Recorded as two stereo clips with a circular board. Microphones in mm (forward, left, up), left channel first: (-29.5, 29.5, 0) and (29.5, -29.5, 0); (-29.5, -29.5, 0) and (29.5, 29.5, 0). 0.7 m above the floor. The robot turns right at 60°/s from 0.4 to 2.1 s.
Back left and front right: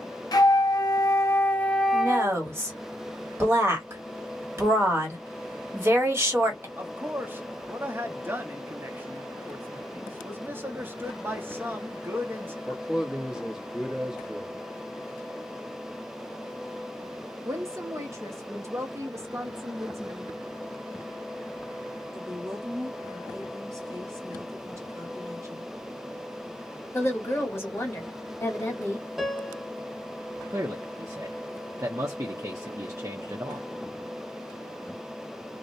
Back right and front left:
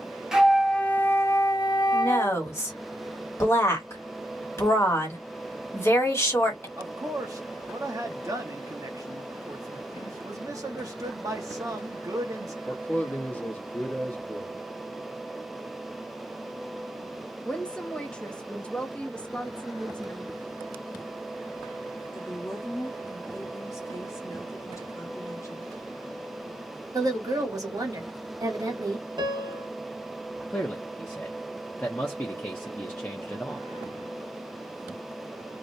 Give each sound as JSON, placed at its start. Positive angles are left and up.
{"t": 0.3, "sound": "a flute", "azimuth_deg": 125, "distance_m": 0.8}
{"t": 1.9, "sound": "a woman speaking", "azimuth_deg": -105, "distance_m": 1.6}
{"t": 6.8, "sound": "a man speaking", "azimuth_deg": 10, "distance_m": 0.8}
{"t": 12.7, "sound": "a man speaking", "azimuth_deg": -115, "distance_m": 1.0}
{"t": 17.4, "sound": "a woman speaking", "azimuth_deg": -65, "distance_m": 0.6}
{"t": 22.1, "sound": "a woman speaking", "azimuth_deg": -95, "distance_m": 1.6}
{"t": 26.9, "sound": "a woman speaking", "azimuth_deg": 80, "distance_m": 1.3}
{"t": 29.2, "sound": "a piano", "azimuth_deg": 40, "distance_m": 0.6}
{"t": 30.5, "sound": "a man speaking", "azimuth_deg": -80, "distance_m": 0.7}